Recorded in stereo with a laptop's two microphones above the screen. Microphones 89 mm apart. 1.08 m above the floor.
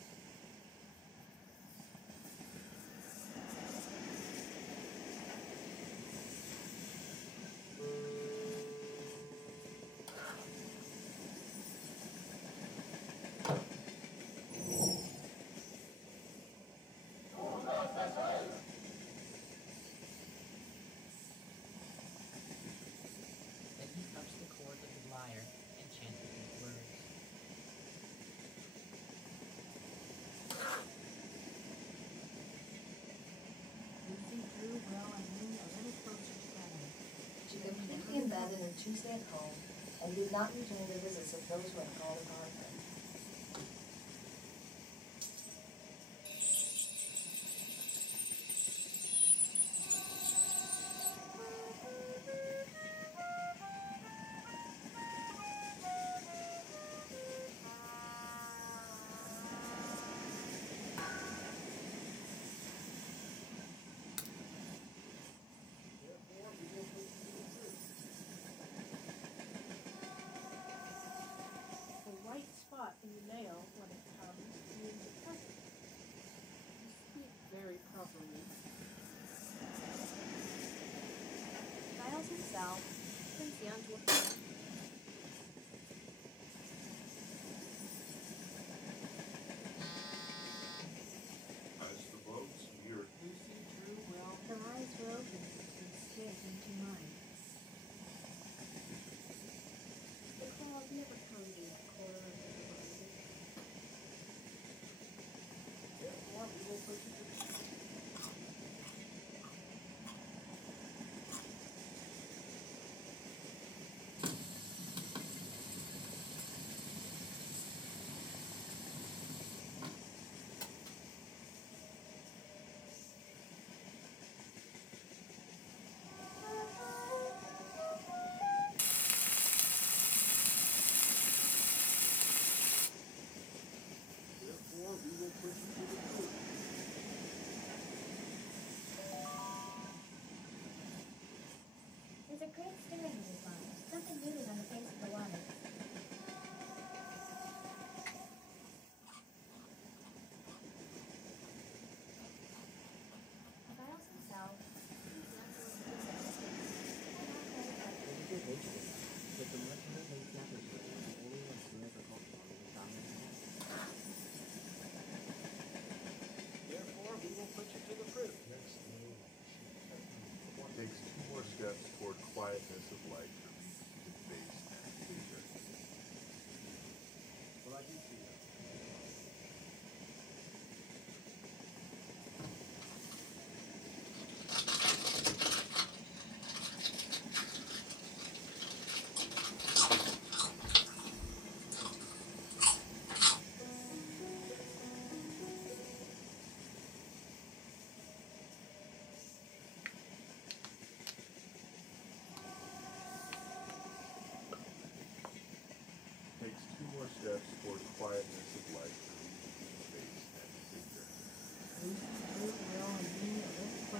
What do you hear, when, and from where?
7.8 s a piano: 45° left (ahead or behind), 1.5 m
10.1 s a zipper: 50° right (ahead or behind), 1.5 m
14.5 s a whoosh: 50° right (ahead or behind), 0.5 m
17.3 s a shout: 75° left (ahead or behind), 3 m
23.8 s a man speaking: 5° right (ahead or behind), 1.1 m
30.5 s a zipper: 80° left, 0.8 m
34.0 s a woman speaking: 40° right (ahead or behind), 1.4 m
37.5 s a woman speaking: 75° left (ahead or behind), 2.5 m
43.5 s keys jangling: 65° right (ahead or behind), 0.5 m
46.2 s a drill: 60° left (ahead or behind), 0.7 m
51.4 s a flute: 25° right (ahead or behind), 0.6 m
57.6 s a trumpet: 85° left, 3 m
61.0 s a thud: 35° left (ahead or behind), 1.0 m
64.2 s a crack: 5° right (ahead or behind), 0.6 m
66.0 s a man speaking: 60° left (ahead or behind), 2.5 m
72.0 s a woman speaking: 80° left, 1.9 m
76.8 s a woman speaking: 70° left (ahead or behind), 2 m
82.0 s a woman speaking: centre (ahead or behind), 0.8 m
84.1 s breaking glass: 40° right (ahead or behind), 1.3 m
89.8 s a phone buzzing: 50° left (ahead or behind), 1.7 m
91.8 s a man speaking: 60° left (ahead or behind), 2.5 m
93.2 s a woman speaking: 85° left, 2.5 m
94.5 s a woman speaking: 60° right (ahead or behind), 1.5 m
100.4 s a woman speaking: 75° left (ahead or behind), 2 m
103.6 s a drawer: 35° left (ahead or behind), 0.7 m
106.0 s a man speaking: 30° left (ahead or behind), 1.4 m
107.3 s chewing: 25° left (ahead or behind), 0.7 m
114.2 s a running tap: 65° right (ahead or behind), 1.0 m
120.6 s crumpling: 45° left (ahead or behind), 2.5 m
126.4 s a flute: 50° left (ahead or behind), 1.5 m
128.8 s frying: 20° left (ahead or behind), 0.5 m
134.4 s a man speaking: 70° left (ahead or behind), 2.0 m
139.0 s a ringtone: 45° left (ahead or behind), 0.6 m
142.3 s a woman speaking: 5° right (ahead or behind), 1.2 m
148.1 s a squeak: 30° left (ahead or behind), 1.4 m
153.8 s a woman speaking: 40° left (ahead or behind), 1.9 m
158.1 s a man speaking: 65° right (ahead or behind), 0.6 m
163.6 s a zipper: 55° left (ahead or behind), 3 m
166.7 s a man speaking: centre (ahead or behind), 0.7 m
168.4 s a man speaking: 75° left (ahead or behind), 3 m
170.7 s a man speaking: 45° left (ahead or behind), 0.6 m
177.6 s a man speaking: 70° right (ahead or behind), 1.4 m
182.4 s tape being pulled: 60° left (ahead or behind), 2.5 m
189.2 s chewing: 55° left (ahead or behind), 1.9 m
193.6 s a piano: 55° left (ahead or behind), 1.9 m
199.8 s a crack: 20° right (ahead or behind), 0.7 m
206.4 s a man speaking: 65° left (ahead or behind), 1.7 m
211.8 s a woman speaking: 60° left (ahead or behind), 1.3 m